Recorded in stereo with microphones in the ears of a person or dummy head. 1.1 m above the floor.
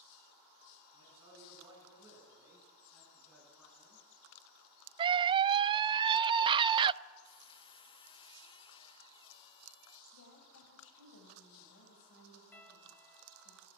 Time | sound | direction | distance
0.9 | a man speaking | 15° right (ahead or behind) | 8.5 m
5.0 | a scream | 25° right (ahead or behind) | 0.5 m
7.2 | a squeak | 30° left (ahead or behind) | 0.7 m
10.1 | a woman speaking | 75° left (ahead or behind) | 8 m
12.5 | a piano | 15° left (ahead or behind) | 1.2 m